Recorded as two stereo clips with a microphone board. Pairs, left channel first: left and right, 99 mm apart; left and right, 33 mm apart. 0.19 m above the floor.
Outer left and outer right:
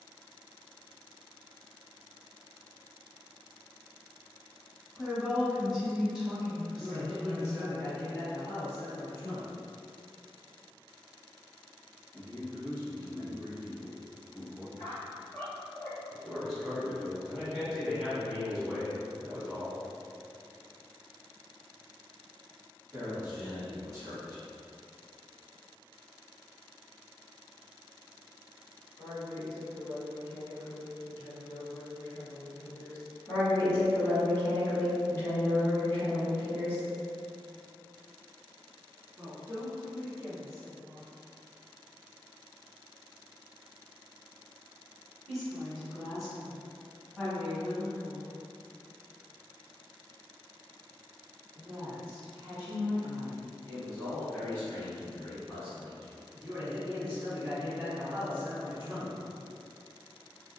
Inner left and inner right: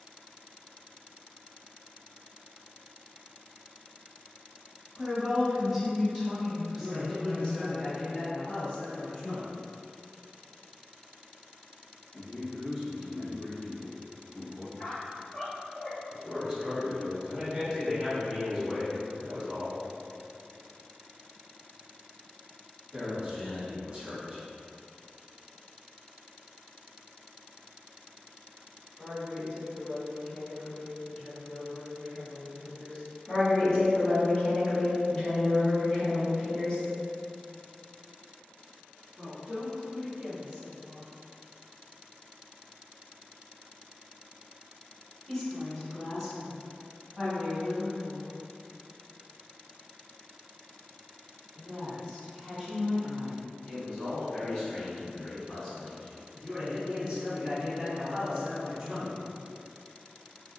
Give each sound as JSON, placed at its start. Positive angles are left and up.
{"t": 5.0, "sound": "a woman speaking", "side_deg": -5, "distance_m": 1.1}
{"t": 6.7, "sound": "a man speaking", "side_deg": 30, "distance_m": 1.7}
{"t": 12.1, "sound": "a man speaking", "side_deg": 15, "distance_m": 1.1}
{"t": 14.8, "sound": "a squeak", "side_deg": 20, "distance_m": 0.7}
{"t": 16.1, "sound": "a man speaking", "side_deg": -5, "distance_m": 1.2}
{"t": 22.9, "sound": "a man speaking", "side_deg": -35, "distance_m": 1.4}
{"t": 29.0, "sound": "a woman speaking", "side_deg": 35, "distance_m": 1.6}
{"t": 33.3, "sound": "a woman speaking", "side_deg": 25, "distance_m": 1.5}
{"t": 39.2, "sound": "a woman speaking", "side_deg": -25, "distance_m": 1.7}
{"t": 45.3, "sound": "a woman speaking", "side_deg": 0, "distance_m": 1.1}
{"t": 51.5, "sound": "a woman speaking", "side_deg": -30, "distance_m": 1.7}
{"t": 53.7, "sound": "a man speaking", "side_deg": 30, "distance_m": 1.7}
{"t": 56.3, "sound": "a man speaking", "side_deg": -25, "distance_m": 1.9}